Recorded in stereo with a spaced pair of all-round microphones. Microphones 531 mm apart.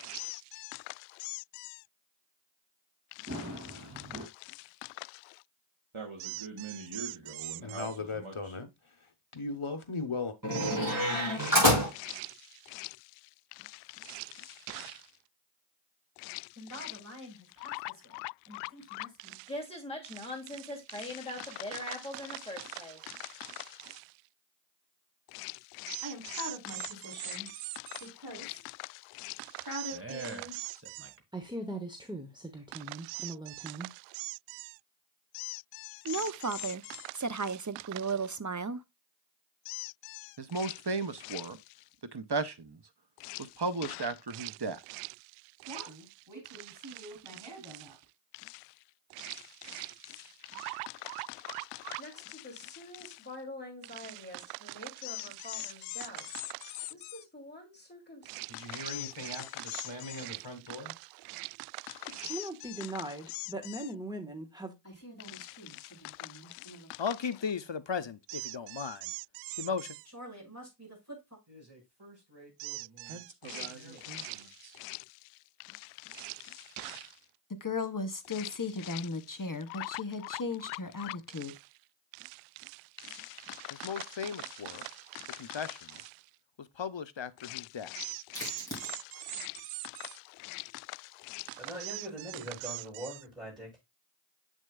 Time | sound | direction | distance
3.3 | running footsteps | 20° right (ahead or behind) | 3 m
5.9 | a man speaking | 65° right (ahead or behind) | 1.2 m
7.6 | a man speaking | 65° left (ahead or behind) | 1.0 m
10.4 | a door slam | 40° right (ahead or behind) | 5 m
16.6 | a woman speaking | 25° right (ahead or behind) | 6 m
19.5 | a woman speaking | 10° left (ahead or behind) | 2 m
26.0 | a woman speaking | 40° right (ahead or behind) | 3 m
29.9 | a man speaking | 25° right (ahead or behind) | 1.4 m
31.3 | a woman speaking | 10° right (ahead or behind) | 0.8 m
36.0 | a woman speaking | 35° right (ahead or behind) | 0.5 m
40.4 | a man speaking | 50° right (ahead or behind) | 0.6 m
45.7 | a woman speaking | 55° right (ahead or behind) | 3 m
52.0 | a woman speaking | 20° left (ahead or behind) | 2.5 m
58.5 | a man speaking | 55° left (ahead or behind) | 1.9 m
62.1 | a woman speaking | 5° right (ahead or behind) | 1.3 m
64.8 | a woman speaking | 25° left (ahead or behind) | 3 m
67.0 | a man speaking | 55° left (ahead or behind) | 0.6 m
70.0 | a woman speaking | 30° right (ahead or behind) | 5.5 m
71.5 | a man speaking | 55° right (ahead or behind) | 4 m
73.1 | a man speaking | 55° right (ahead or behind) | 1.0 m
77.5 | a woman speaking | 40° left (ahead or behind) | 0.7 m
83.7 | a man speaking | 60° left (ahead or behind) | 0.5 m
88.3 | a crack | 5° left (ahead or behind) | 3 m
91.6 | a man speaking | 10° right (ahead or behind) | 6.5 m